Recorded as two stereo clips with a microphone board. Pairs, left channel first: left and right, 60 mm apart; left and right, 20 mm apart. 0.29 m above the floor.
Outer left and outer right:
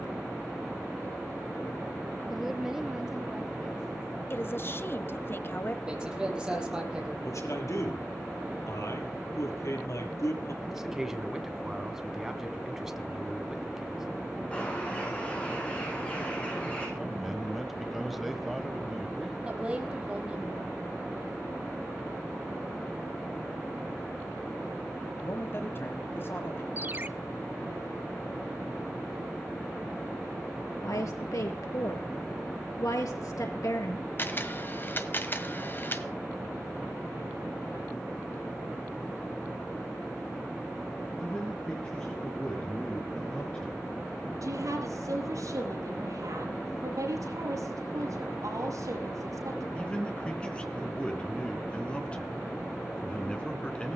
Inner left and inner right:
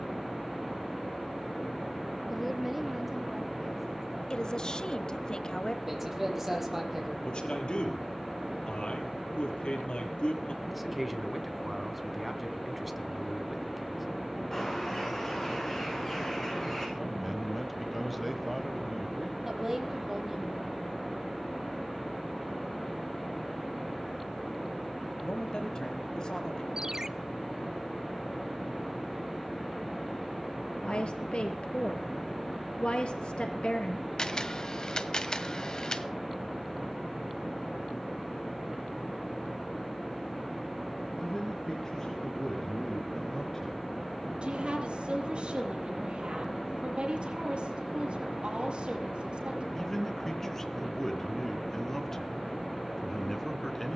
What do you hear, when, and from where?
2.3 s a woman speaking: 5° right (ahead or behind), 1.0 m; by 4.1 s 15° right (ahead or behind), 2.5 m
4.3 s a woman speaking: 40° left (ahead or behind), 1.2 m
5.8 s a man speaking: 15° right (ahead or behind), 8.5 m
7.2 s a man speaking: 60° left (ahead or behind), 6.5 m
10.6 s a man speaking: 10° right (ahead or behind), 2.5 m
14.5 s a bird: 20° left (ahead or behind), 9.5 m
17.0 s a man speaking: 5° right (ahead or behind), 1.1 m
19.4 s a woman speaking: 20° right (ahead or behind), 8 m
25.2 s a man speaking: 40° left (ahead or behind), 1.4 m
26.8 s a ringtone: 35° right (ahead or behind), 0.8 m
30.8 s a woman speaking: 75° left (ahead or behind), 5.5 m
34.2 s a camera shutter: 35° left (ahead or behind), 1.6 m
41.2 s a man speaking: 20° left (ahead or behind), 4 m
44.4 s a woman speaking: 70° right (ahead or behind), 7.5 m
49.8 s a man speaking: 20° left (ahead or behind), 3.5 m